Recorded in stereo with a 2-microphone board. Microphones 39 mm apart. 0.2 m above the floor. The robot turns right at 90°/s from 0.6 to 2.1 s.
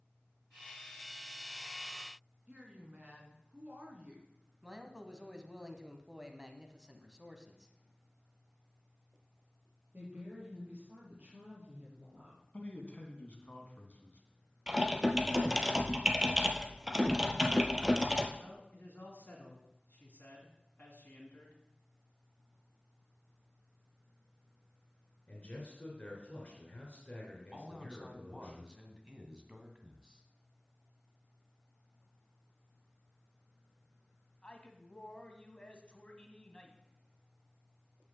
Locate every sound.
2.5 s a woman speaking: 35° right (ahead or behind), 2.5 m
4.6 s a man speaking: 20° right (ahead or behind), 1.1 m
9.9 s a woman speaking: 40° right (ahead or behind), 5 m
12.5 s a man speaking: 35° left (ahead or behind), 1.9 m
14.7 s typing on a keyboard: 15° right (ahead or behind), 1.0 m
18.4 s a man speaking: 50° left (ahead or behind), 2 m
25.3 s a man speaking: 30° left (ahead or behind), 3 m
27.5 s a man speaking: 20° right (ahead or behind), 1.6 m
34.4 s a man speaking: 25° left (ahead or behind), 1.2 m